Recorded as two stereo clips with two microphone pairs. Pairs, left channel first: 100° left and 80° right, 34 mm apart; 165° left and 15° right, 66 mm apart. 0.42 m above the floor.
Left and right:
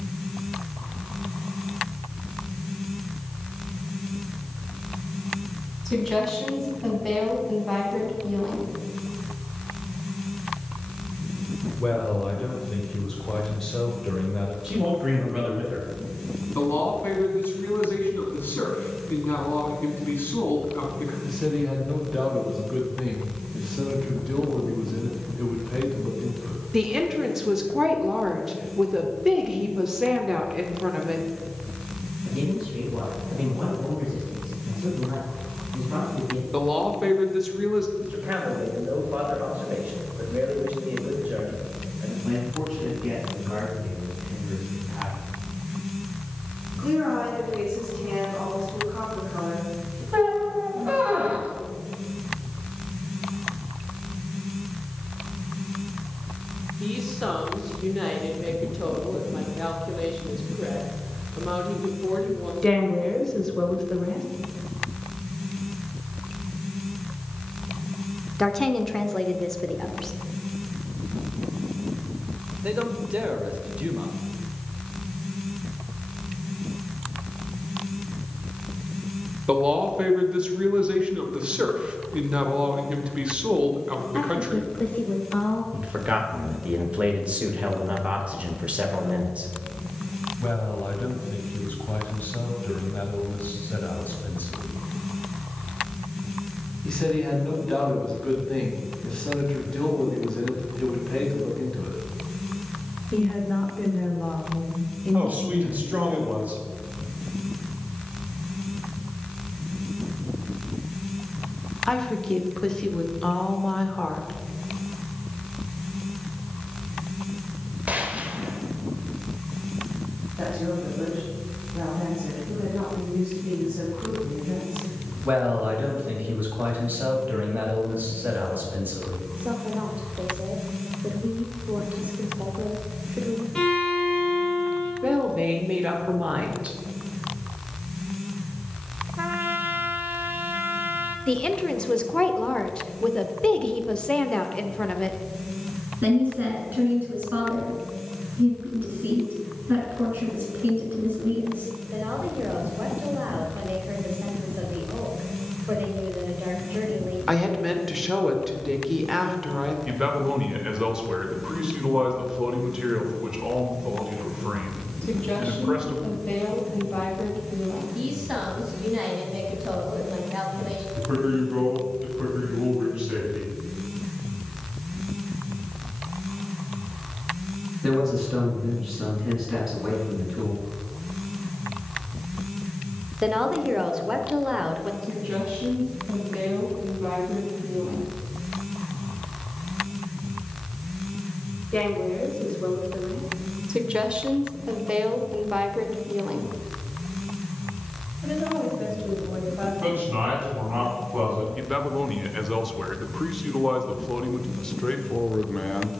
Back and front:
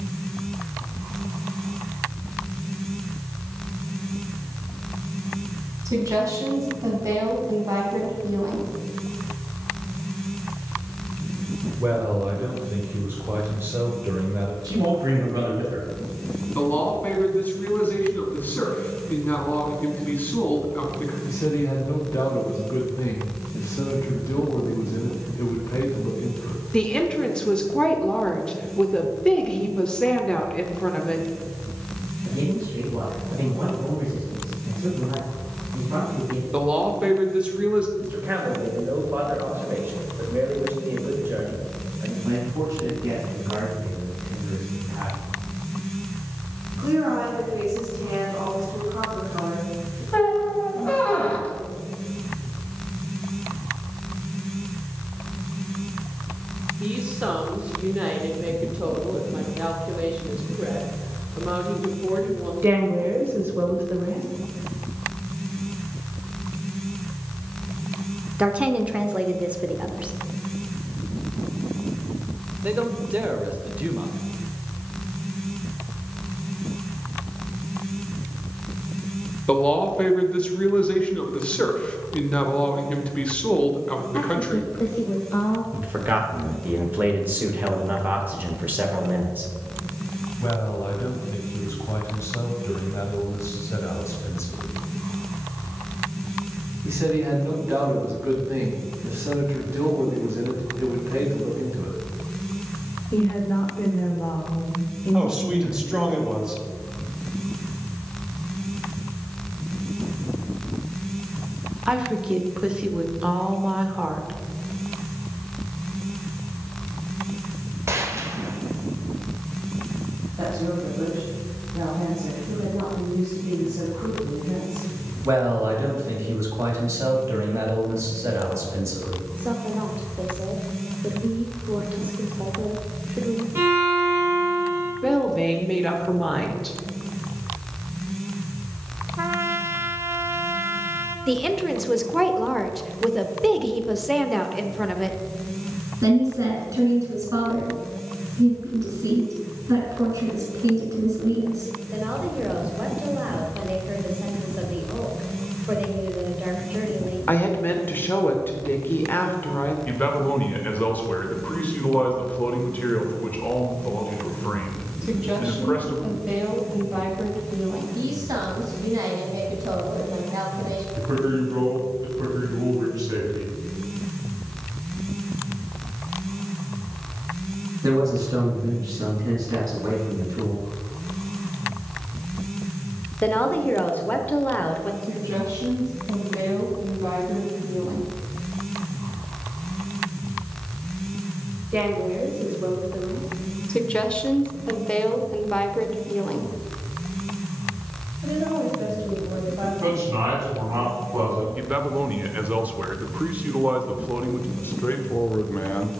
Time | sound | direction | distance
5.8 | a woman speaking | 15° left | 3 m
11.8 | a man speaking | 30° left | 1.2 m
14.6 | a man speaking | 5° right | 4 m
16.6 | a man speaking | 100° left | 3 m
21.2 | a man speaking | 175° left | 1.7 m
26.7 | a woman speaking | 150° right | 0.9 m
32.2 | a man speaking | 5° left | 4.5 m
36.5 | a man speaking | 5° left | 1.2 m
38.0 | a man speaking | 60° right | 2 m
42.2 | a man speaking | 10° left | 3.5 m
46.8 | a woman speaking | 10° left | 4 m
50.1 | a squeak | 130° right | 1.4 m
56.8 | a woman speaking | 15° left | 1.2 m
62.6 | a woman speaking | 30° left | 1.6 m
68.4 | a woman speaking | 35° left | 0.9 m
72.6 | a man speaking | 65° right | 1.0 m
79.5 | a man speaking | 130° right | 1.1 m
84.1 | a woman speaking | 125° left | 1.0 m
85.7 | a man speaking | 50° right | 1.3 m
90.4 | a man speaking | 125° left | 2.5 m
96.8 | a man speaking | 30° left | 2.5 m
103.1 | a woman speaking | 140° left | 1.6 m
105.1 | a man speaking | 90° right | 1.7 m
111.9 | a woman speaking | 45° left | 1.1 m
117.9 | a gunshot | 45° right | 1.1 m
120.4 | a woman speaking | 20° right | 3 m
125.2 | a man speaking | 50° right | 2.5 m
129.4 | a woman speaking | 65° right | 1.1 m
133.6 | a violin | 35° left | 1.9 m
135.0 | a woman speaking | 110° right | 1.0 m
139.2 | a trumpet | 60° right | 0.6 m
141.3 | a woman speaking | 70° left | 0.8 m
146.0 | a woman speaking | 50° right | 4.5 m
151.9 | a woman speaking | 80° right | 2 m
157.3 | a woman speaking | 170° right | 1.2 m
159.8 | a man speaking | 145° right | 1.5 m
165.0 | a woman speaking | 55° left | 2.5 m
167.9 | a woman speaking | straight ahead | 3 m
171.0 | a man speaking | 15° right | 3 m
177.8 | a man speaking | straight ahead | 4 m
183.2 | a woman speaking | 150° right | 0.9 m
185.0 | a woman speaking | 25° right | 4.5 m
191.7 | a woman speaking | 45° left | 2 m
193.7 | a woman speaking | 130° right | 1.0 m
198.2 | a woman speaking | 5° left | 3 m
199.8 | a man speaking | 40° right | 4.5 m
201.6 | a man speaking | 15° left | 0.9 m
204.6 | a man speaking | 150° left | 0.8 m